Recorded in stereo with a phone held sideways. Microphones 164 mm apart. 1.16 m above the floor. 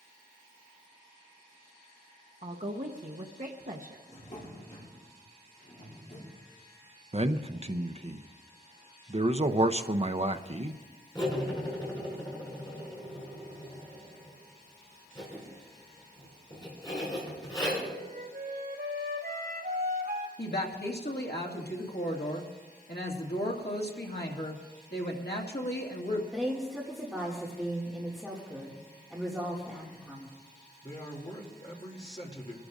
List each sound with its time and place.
2.4 s a woman speaking: 55° right (ahead or behind), 1.0 m
4.1 s a drawer: 50° left (ahead or behind), 5.5 m
7.1 s a man speaking: 40° right (ahead or behind), 0.6 m
11.2 s cutlery clinking: 30° left (ahead or behind), 6.5 m
17.9 s a flute: 65° right (ahead or behind), 1.8 m
20.4 s a woman speaking: 80° left, 2 m
26.3 s a woman speaking: centre (ahead or behind), 2 m
30.8 s a man speaking: 35° left (ahead or behind), 2.5 m